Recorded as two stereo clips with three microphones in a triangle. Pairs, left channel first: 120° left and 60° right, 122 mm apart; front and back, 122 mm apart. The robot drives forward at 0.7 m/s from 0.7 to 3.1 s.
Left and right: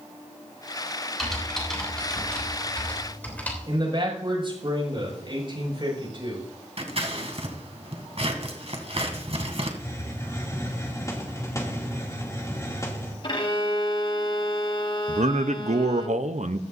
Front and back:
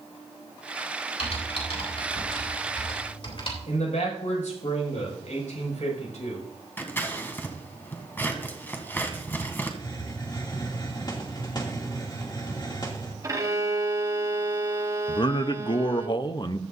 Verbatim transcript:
In the backward spring of eighteen fifty-two, Bernadette Gore Hall in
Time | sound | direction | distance
1.2 | typing on a keyboard | 30° left | 5 m
3.7 | a man speaking | 15° right | 6.5 m
6.8 | scissors | 70° right | 2 m
9.8 | a hiss | 55° left | 2.5 m
13.2 | a violin | 130° left | 1.7 m
15.1 | a man speaking | 50° right | 0.9 m